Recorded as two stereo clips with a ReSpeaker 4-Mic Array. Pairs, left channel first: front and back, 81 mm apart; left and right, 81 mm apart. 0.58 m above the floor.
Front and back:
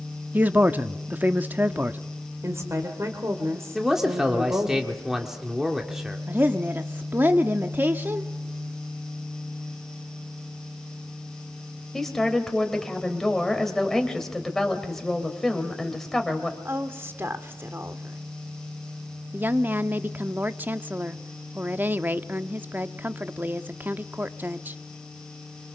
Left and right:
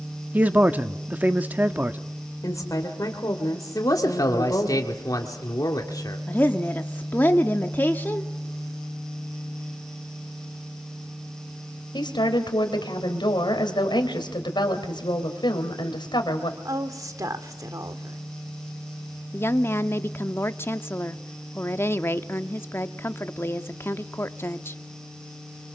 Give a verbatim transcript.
He is Barton, the famous Ted Barton. In spite of my coldness, there was a fellow I stayed with once in Warwickshire. But isn't it a splendid imitation? He started toward the cabin door as though anxious to develop his roll of film and discover what... Oh, stuff, said Oliver. The young man may become Lord Chancellor, or at any rate earn his bread comfortably as a county court judge.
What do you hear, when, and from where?
0.3 s a man speaking: 135° right, 0.7 m
2.4 s a woman speaking: 130° left, 2.5 m
3.8 s a man speaking: 100° left, 1.7 m
6.3 s a woman speaking: 135° left, 0.8 m
11.9 s a woman speaking: 85° left, 3 m
16.6 s a woman speaking: 125° right, 1.5 m
19.3 s a woman speaking: 125° left, 0.7 m